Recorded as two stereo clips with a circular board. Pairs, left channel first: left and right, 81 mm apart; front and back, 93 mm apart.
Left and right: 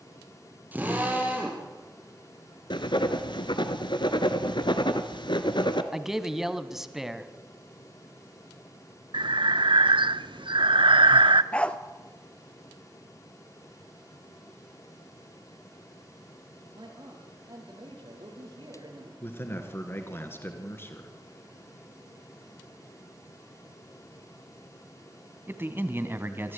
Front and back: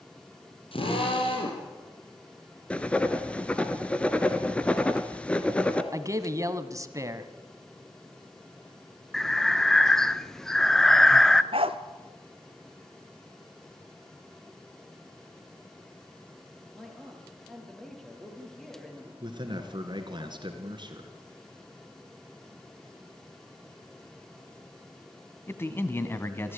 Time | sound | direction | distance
0.7 | a drill | 20° right | 4.5 m
2.7 | writing | 75° left | 1.2 m
5.9 | a man speaking | 170° right | 1.1 m
9.1 | breathing | 85° right | 0.6 m
11.5 | a dog barking | 165° left | 0.8 m
16.7 | a man speaking | 85° right | 4 m
19.2 | a man speaking | 150° left | 3 m
25.5 | a man speaking | 50° right | 1.4 m